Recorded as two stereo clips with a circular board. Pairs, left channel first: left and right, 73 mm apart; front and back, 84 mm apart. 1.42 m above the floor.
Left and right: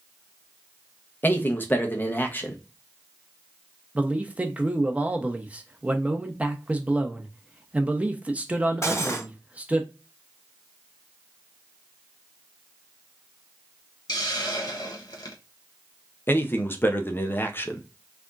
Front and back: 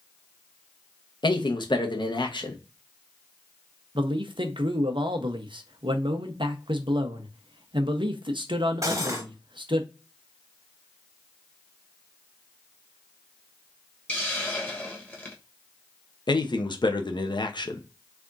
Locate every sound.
1.2 s a man speaking: 25° left, 1.0 m
4.0 s a man speaking: 160° right, 0.9 m
8.8 s cutlery clinking: 135° left, 1.0 m
14.1 s a hiss: 70° left, 1.2 m
16.3 s a man speaking: 30° left, 0.7 m